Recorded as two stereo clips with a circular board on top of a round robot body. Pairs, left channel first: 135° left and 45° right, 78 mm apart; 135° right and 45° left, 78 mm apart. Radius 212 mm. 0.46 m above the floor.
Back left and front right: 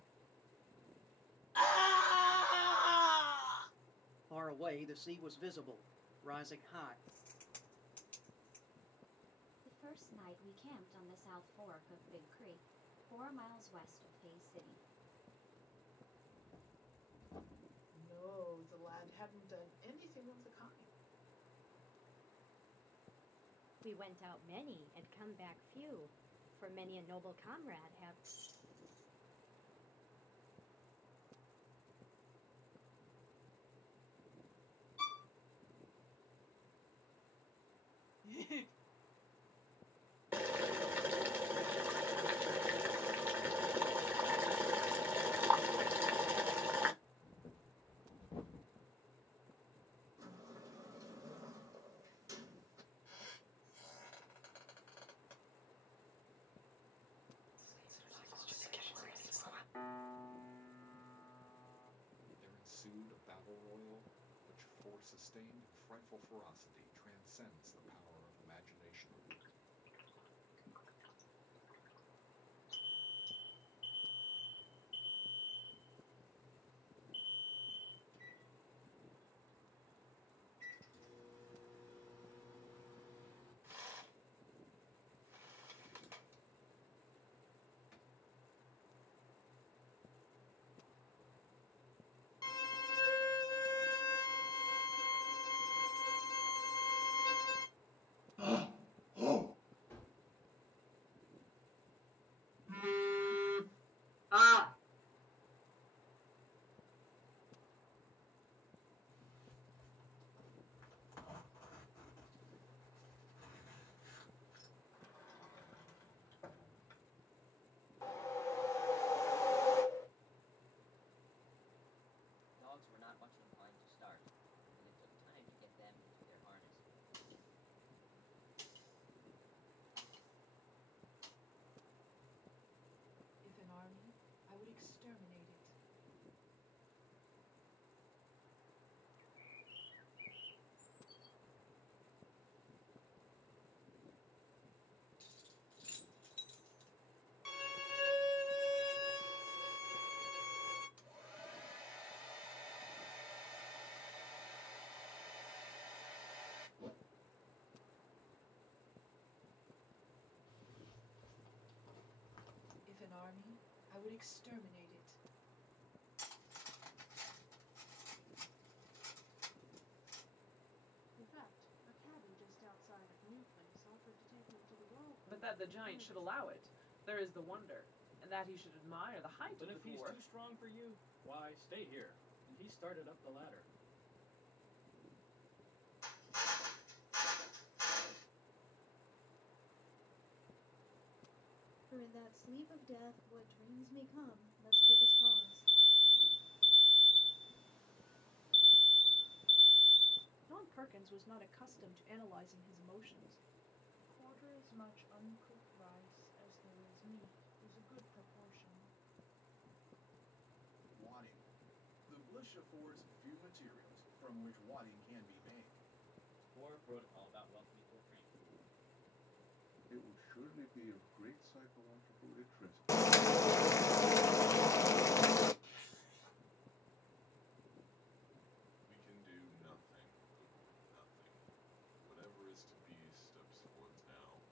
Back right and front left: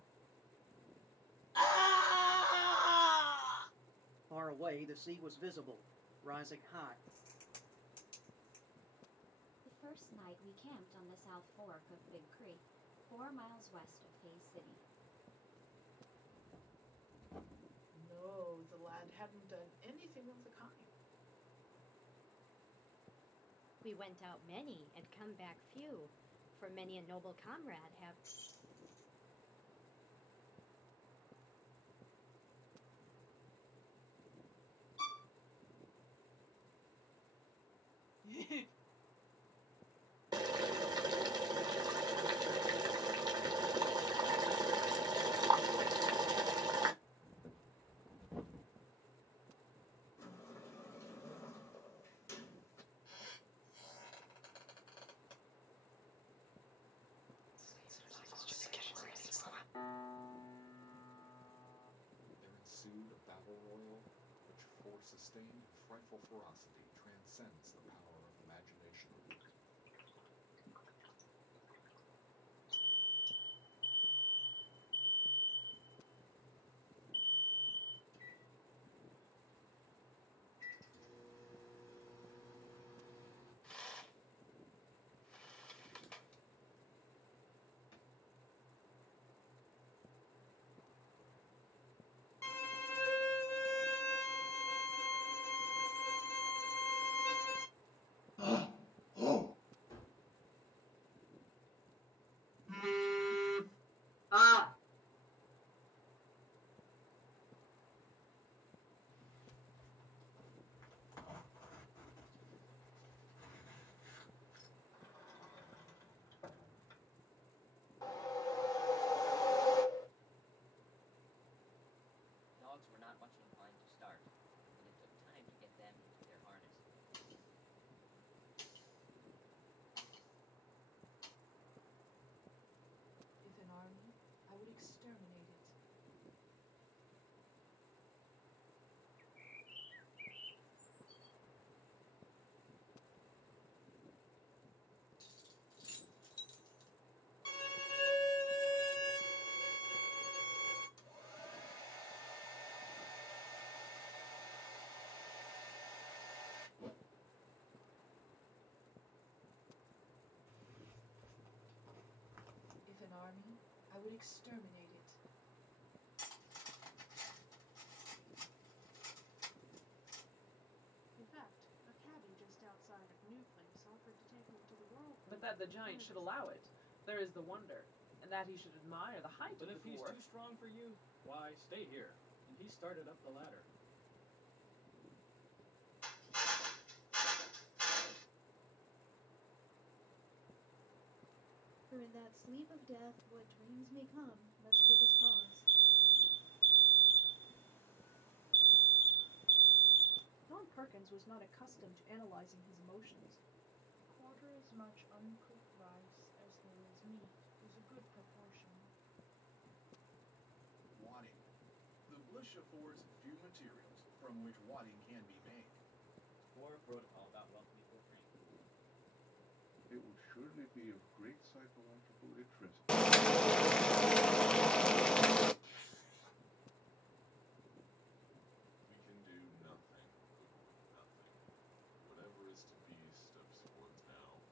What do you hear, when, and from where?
1.6 s a scream: 155° right, 2 m; by 3.7 s 175° left, 1.2 m
4.3 s a man speaking: 45° left, 0.7 m
7.0 s a crack: 155° right, 1.7 m
9.7 s a woman speaking: 130° right, 1.6 m
15.6 s breathing: 150° left, 1.4 m
17.9 s a woman speaking: 110° left, 1.2 m
23.8 s a woman speaking: 65° right, 0.7 m
28.2 s keys jangling: 90° right, 0.9 m
35.0 s a violin: 155° right, 1.5 m
38.2 s a giggle: 175° right, 0.6 m
40.3 s boiling: 15° left, 0.7 m
47.0 s breathing: 140° left, 0.6 m
50.2 s a sliding door: 85° right, 0.7 m
53.0 s a squeak: 160° right, 0.8 m
57.6 s whispering: 75° right, 0.7 m
59.7 s a piano: 160° right, 0.5 m
62.4 s a man speaking: 145° right, 1.2 m
69.3 s a gasp: 170° right, 0.6 m
72.7 s an alarm: 125° right, 1.7 m
78.1 s a microwave: 160° right, 2.5 m
83.6 s a rattle: 70° right, 0.9 m
87.9 s a drawer: 130° right, 1.6 m
92.4 s a violin: 170° left, 0.8 m
98.4 s a shout: 110° right, 1.4 m
99.9 s a gunshot: 155° right, 2 m
102.7 s a phone buzzing: 30° right, 1.2 m
104.3 s a scream: 120° right, 2.0 m
109.1 s a zipper: 170° right, 1.2 m
114.9 s a sliding door: 175° right, 1.6 m
118.0 s a whoosh: 170° right, 0.6 m
122.5 s a man speaking: 145° left, 1.3 m
127.1 s a pop: 95° right, 0.9 m
133.4 s a woman speaking: 150° right, 2.5 m
139.2 s a bird: 150° left, 0.5 m
145.2 s keys jangling: 155° right, 1.3 m
147.4 s a violin: 135° right, 1.4 m
151.0 s a hair dryer: 120° right, 2 m
156.8 s a whoosh: 75° right, 0.6 m
160.5 s a zipper: 105° left, 0.5 m
162.9 s a woman speaking: 140° right, 2.0 m
166.2 s cutlery clinking: 170° right, 1.4 m
171.2 s a woman speaking: 150° left, 1.6 m
175.3 s a woman speaking: 125° right, 1.5 m
179.6 s a man speaking: 170° right, 1.6 m
186.0 s a drill: 165° left, 1.6 m
191.9 s a woman speaking: 90° left, 1.1 m
194.7 s an alarm: 155° right, 0.8 m
200.5 s a woman speaking: 135° right, 0.8 m
204.0 s a woman speaking: 90° left, 1.2 m
211.0 s a man speaking: 170° left, 1.7 m
216.5 s a man speaking: 120° right, 2 m
219.9 s a man speaking: 165° left, 1.2 m
222.9 s boiling: 155° left, 0.5 m
225.6 s a zipper: 175° right, 1.4 m
228.9 s a man speaking: 130° right, 2 m